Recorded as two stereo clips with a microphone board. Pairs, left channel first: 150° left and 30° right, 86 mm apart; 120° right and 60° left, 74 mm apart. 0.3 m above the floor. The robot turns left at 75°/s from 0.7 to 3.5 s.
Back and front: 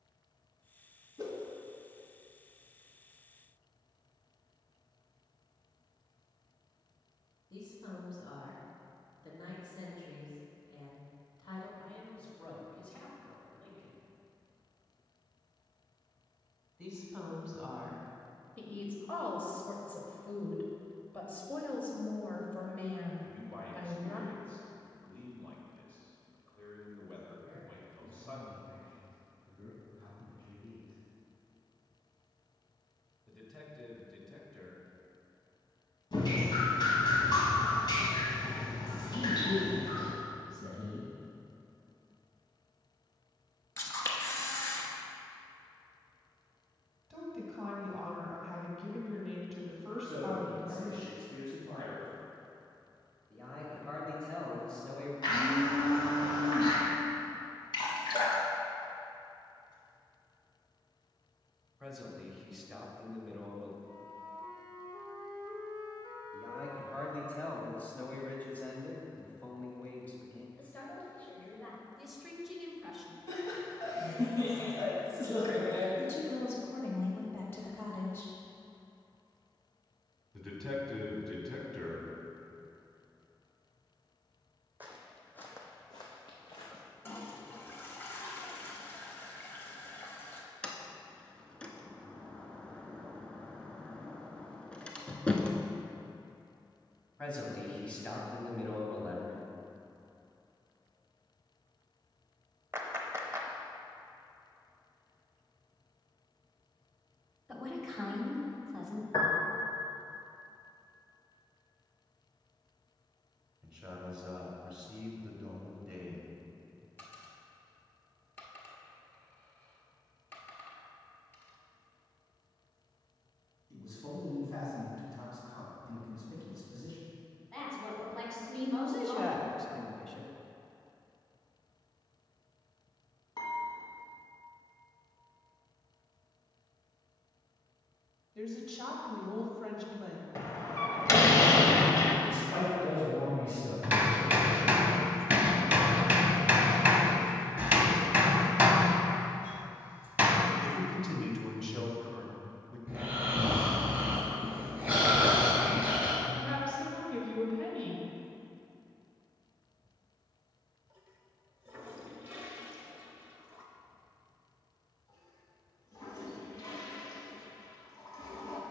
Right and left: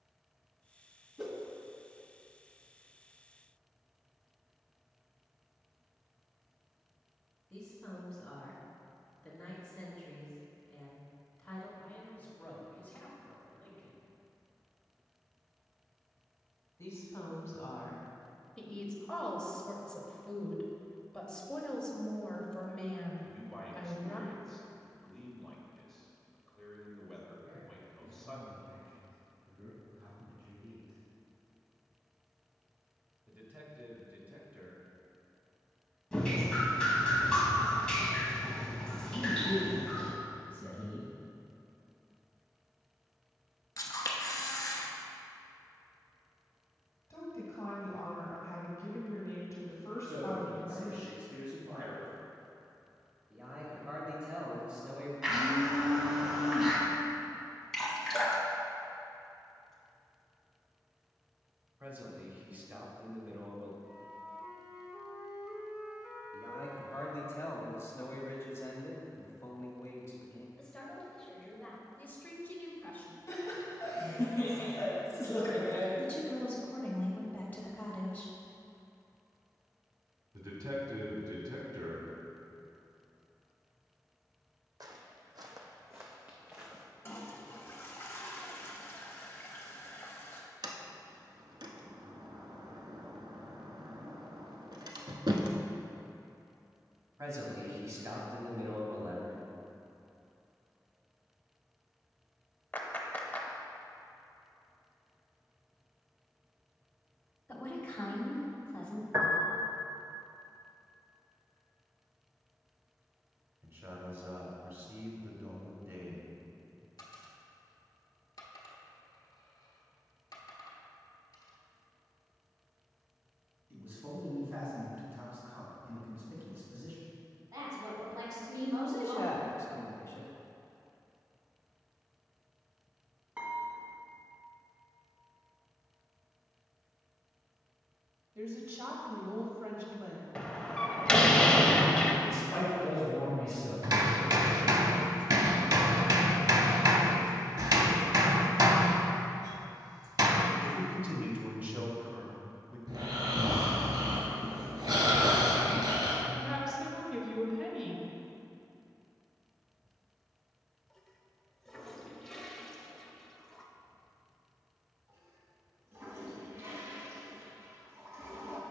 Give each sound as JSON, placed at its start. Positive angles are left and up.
{"t": 1.2, "sound": "a whoosh", "azimuth_deg": -15, "distance_m": 1.8}
{"t": 7.5, "sound": "a woman speaking", "azimuth_deg": 165, "distance_m": 2.5}
{"t": 11.8, "sound": "a man speaking", "azimuth_deg": -155, "distance_m": 1.7}
{"t": 16.8, "sound": "a woman speaking", "azimuth_deg": -100, "distance_m": 1.6}
{"t": 18.6, "sound": "a woman speaking", "azimuth_deg": 180, "distance_m": 1.1}
{"t": 23.2, "sound": "a man speaking", "azimuth_deg": 160, "distance_m": 1.5}
{"t": 27.4, "sound": "a man speaking", "azimuth_deg": 85, "distance_m": 2.5}
{"t": 33.3, "sound": "a man speaking", "azimuth_deg": 70, "distance_m": 1.1}
{"t": 36.1, "sound": "dripping", "azimuth_deg": 165, "distance_m": 1.4}
{"t": 39.1, "sound": "a man speaking", "azimuth_deg": 175, "distance_m": 2.5}
{"t": 43.8, "sound": "a camera shutter", "azimuth_deg": -155, "distance_m": 1.0}
{"t": 47.1, "sound": "a woman speaking", "azimuth_deg": -115, "distance_m": 1.9}
{"t": 50.1, "sound": "a man speaking", "azimuth_deg": 110, "distance_m": 1.8}
{"t": 53.3, "sound": "a man speaking", "azimuth_deg": 95, "distance_m": 1.2}
{"t": 55.2, "sound": "a blender", "azimuth_deg": 140, "distance_m": 1.6}
{"t": 57.7, "sound": "dripping", "azimuth_deg": 155, "distance_m": 1.6}
{"t": 61.8, "sound": "a man speaking", "azimuth_deg": 60, "distance_m": 1.2}
{"t": 63.8, "sound": "a flute", "azimuth_deg": 130, "distance_m": 1.4}
{"t": 66.3, "sound": "a man speaking", "azimuth_deg": -150, "distance_m": 1.3}
{"t": 70.6, "sound": "a woman speaking", "azimuth_deg": 180, "distance_m": 1.2}
{"t": 72.0, "sound": "a woman speaking", "azimuth_deg": -115, "distance_m": 1.1}
{"t": 73.3, "sound": "laughter", "azimuth_deg": -170, "distance_m": 2.0}
{"t": 76.0, "sound": "a woman speaking", "azimuth_deg": -170, "distance_m": 1.6}
{"t": 80.3, "sound": "a man speaking", "azimuth_deg": 65, "distance_m": 1.6}
{"t": 84.8, "sound": "footsteps", "azimuth_deg": 40, "distance_m": 1.0}
{"t": 87.0, "sound": "a toilet flushing", "azimuth_deg": -160, "distance_m": 0.9}
{"t": 90.6, "sound": "a sliding door", "azimuth_deg": 75, "distance_m": 0.7}
{"t": 97.2, "sound": "a man speaking", "azimuth_deg": 80, "distance_m": 1.7}
{"t": 102.7, "sound": "a clap", "azimuth_deg": -70, "distance_m": 0.8}
{"t": 107.5, "sound": "a woman speaking", "azimuth_deg": -120, "distance_m": 1.0}
{"t": 109.1, "sound": "a piano", "azimuth_deg": 115, "distance_m": 1.0}
{"t": 113.6, "sound": "a man speaking", "azimuth_deg": 45, "distance_m": 1.1}
{"t": 117.0, "sound": "a dropped coin", "azimuth_deg": -145, "distance_m": 1.1}
{"t": 123.7, "sound": "a man speaking", "azimuth_deg": 115, "distance_m": 2.5}
{"t": 127.5, "sound": "a woman speaking", "azimuth_deg": 70, "distance_m": 2.0}
{"t": 128.8, "sound": "a man speaking", "azimuth_deg": -130, "distance_m": 1.1}
{"t": 133.4, "sound": "dishes clattering", "azimuth_deg": 125, "distance_m": 1.8}
{"t": 138.3, "sound": "a woman speaking", "azimuth_deg": 65, "distance_m": 1.1}
{"t": 140.3, "sound": "a door slam", "azimuth_deg": 170, "distance_m": 0.7}
{"t": 142.2, "sound": "a man speaking", "azimuth_deg": 170, "distance_m": 1.8}
{"t": 143.8, "sound": "hammering", "azimuth_deg": 40, "distance_m": 0.6}
{"t": 150.6, "sound": "a man speaking", "azimuth_deg": 75, "distance_m": 1.3}
{"t": 152.9, "sound": "snoring", "azimuth_deg": 45, "distance_m": 2.5}
{"t": 156.4, "sound": "a woman speaking", "azimuth_deg": 120, "distance_m": 1.3}
{"t": 159.7, "sound": "a toilet flushing", "azimuth_deg": -45, "distance_m": 0.8}
{"t": 163.8, "sound": "a toilet flushing", "azimuth_deg": 110, "distance_m": 1.3}